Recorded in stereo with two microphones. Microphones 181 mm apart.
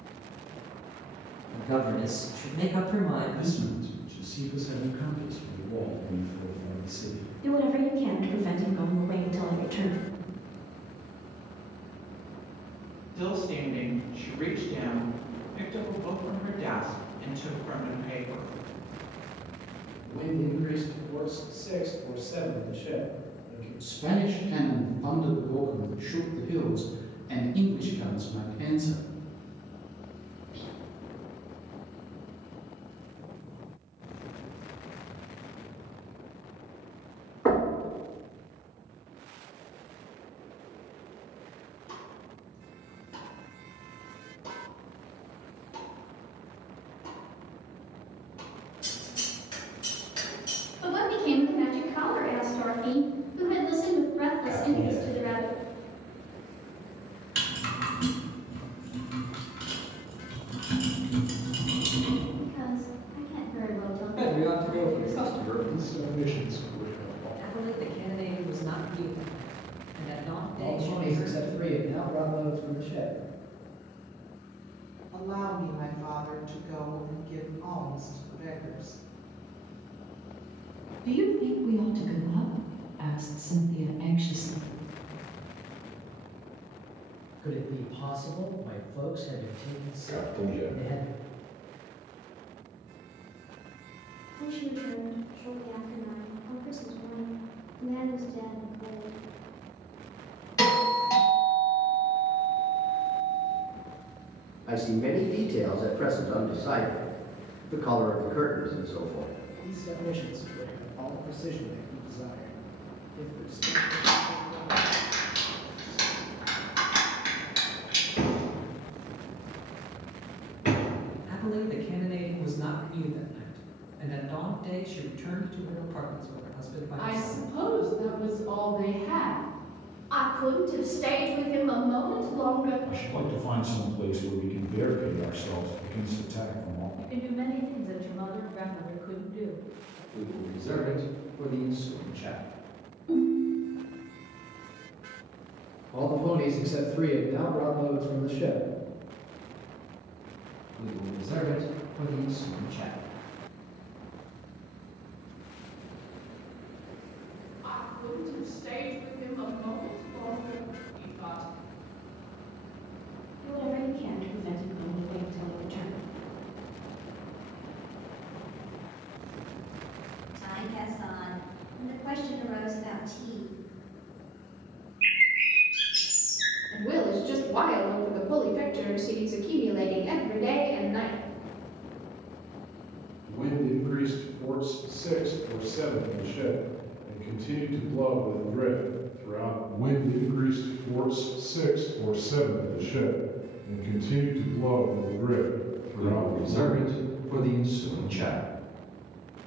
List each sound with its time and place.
1.5 s a man speaking: 20° left (ahead or behind), 1.1 m
3.3 s a man speaking: 20° left (ahead or behind), 1.4 m
7.4 s a woman speaking: 15° right (ahead or behind), 1.4 m
13.2 s a woman speaking: 5° right (ahead or behind), 1.6 m
20.0 s a man speaking: 30° left (ahead or behind), 1.2 m
23.8 s a man speaking: 25° right (ahead or behind), 1.7 m
30.5 s whispering: 35° left (ahead or behind), 1.2 m
37.5 s knocking: 15° left (ahead or behind), 1.0 m
41.9 s a pop: 10° left (ahead or behind), 1.3 m
48.8 s scissors: 25° left (ahead or behind), 1.6 m
50.8 s a woman speaking: 35° left (ahead or behind), 1.3 m
54.5 s a man speaking: 10° left (ahead or behind), 1.6 m
57.4 s a rattle: 80° right, 0.7 m
62.4 s a woman speaking: 20° left (ahead or behind), 1.1 m
64.2 s a man speaking: centre (ahead or behind), 1.1 m
65.7 s a man speaking: 20° left (ahead or behind), 1.8 m
67.4 s a man speaking: 5° left (ahead or behind), 1.7 m
70.6 s a man speaking: 25° right (ahead or behind), 2.0 m
75.1 s a woman speaking: 10° left (ahead or behind), 1.7 m
81.0 s a woman speaking: 10° right (ahead or behind), 1.1 m
87.4 s a man speaking: 20° left (ahead or behind), 1.2 m
90.1 s a man speaking: 25° right (ahead or behind), 1.4 m
94.4 s a woman speaking: 25° right (ahead or behind), 1.1 m
100.6 s a doorbell: 20° left (ahead or behind), 1.4 m
104.7 s a man speaking: centre (ahead or behind), 1.4 m
109.6 s a man speaking: 5° left (ahead or behind), 1.2 m
113.6 s crushing: 25° right (ahead or behind), 1.2 m
118.2 s a door slam: 40° left (ahead or behind), 1.1 m
121.3 s a man speaking: centre (ahead or behind), 1.0 m
127.0 s a woman speaking: 10° left (ahead or behind), 1.3 m
130.1 s a woman speaking: 5° left (ahead or behind), 1.8 m
132.8 s a man speaking: 40° left (ahead or behind), 1.3 m
137.0 s a woman speaking: 5° left (ahead or behind), 1.5 m
140.1 s a man speaking: 15° left (ahead or behind), 1.3 m
143.1 s a ringtone: 50° right (ahead or behind), 0.7 m
145.9 s a man speaking: centre (ahead or behind), 1.6 m
150.8 s a man speaking: 25° right (ahead or behind), 1.3 m
157.6 s a woman speaking: 15° left (ahead or behind), 1.8 m
163.4 s a woman speaking: 35° left (ahead or behind), 1.6 m
170.3 s a woman speaking: 25° left (ahead or behind), 1.1 m
175.0 s a bird: 85° left, 0.5 m
176.7 s a woman speaking: 10° left (ahead or behind), 1.3 m
183.3 s a man speaking: 10° left (ahead or behind), 1.5 m
189.7 s a man speaking: 20° right (ahead or behind), 1.2 m
196.0 s a man speaking: 5° right (ahead or behind), 1.3 m